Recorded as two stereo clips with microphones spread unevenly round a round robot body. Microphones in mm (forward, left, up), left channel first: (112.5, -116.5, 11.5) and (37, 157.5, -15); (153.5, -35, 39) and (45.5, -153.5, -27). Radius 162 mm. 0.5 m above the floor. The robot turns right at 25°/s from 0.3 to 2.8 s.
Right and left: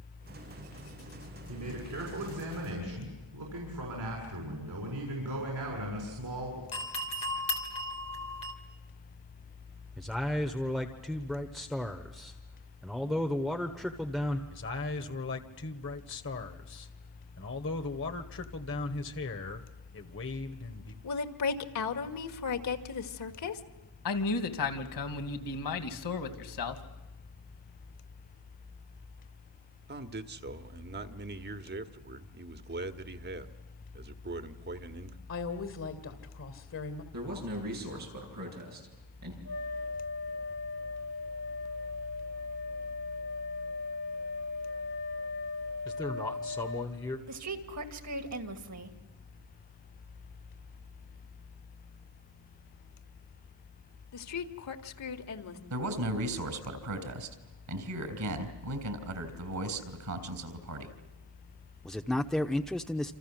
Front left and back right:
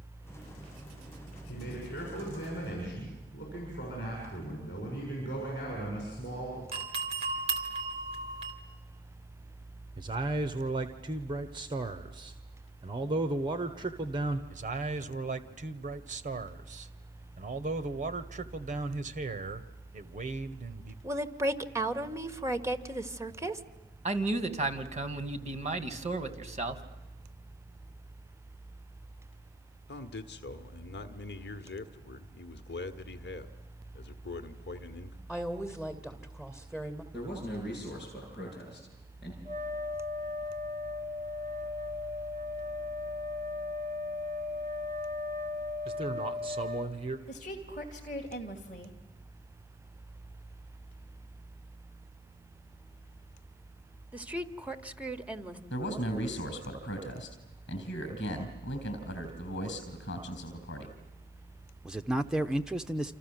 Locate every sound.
1.5 s a man speaking: 75° left, 6.5 m; by 6.6 s 110° left, 6.5 m
6.7 s a doorbell: 145° right, 3 m
10.0 s a man speaking: 170° right, 1.1 m
14.5 s a man speaking: 130° right, 1.7 m
21.0 s a woman speaking: 80° right, 2 m
24.1 s a man speaking: 100° right, 3 m
29.9 s a man speaking: 70° left, 1.5 m
35.3 s a woman speaking: 60° right, 2.5 m
37.1 s a man speaking: 140° left, 8.5 m
39.5 s a flute: 100° right, 3 m
45.9 s a man speaking: 155° right, 2 m
47.3 s a woman speaking: 115° left, 2.5 m
54.1 s a woman speaking: 70° right, 2 m
55.7 s a man speaking: 95° left, 4 m
61.9 s a man speaking: 170° right, 0.7 m